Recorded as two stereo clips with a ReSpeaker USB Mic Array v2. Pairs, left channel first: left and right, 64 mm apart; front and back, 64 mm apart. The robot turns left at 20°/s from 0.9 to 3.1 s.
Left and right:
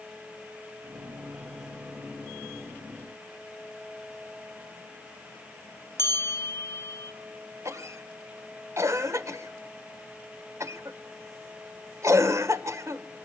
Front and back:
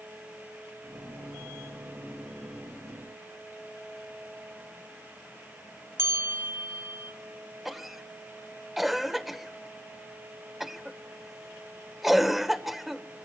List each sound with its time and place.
6.0 s a bell: 135° left, 1.3 m
7.7 s a cough: 95° right, 1.2 m